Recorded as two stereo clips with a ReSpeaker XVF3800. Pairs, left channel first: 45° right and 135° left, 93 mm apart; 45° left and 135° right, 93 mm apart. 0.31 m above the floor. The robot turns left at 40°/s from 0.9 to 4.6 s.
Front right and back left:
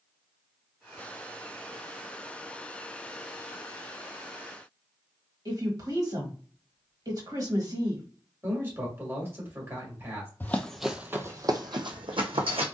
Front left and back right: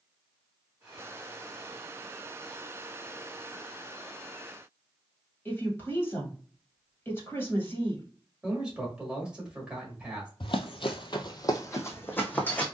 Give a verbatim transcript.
if you please 'em. It's Christmas Eve. Owner's Book belongs to the forgotten past.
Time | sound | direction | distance
5.5 | a woman speaking | 100° left | 1.7 m
8.4 | a man speaking | 155° left | 1.5 m
10.4 | running footsteps | 25° left | 0.5 m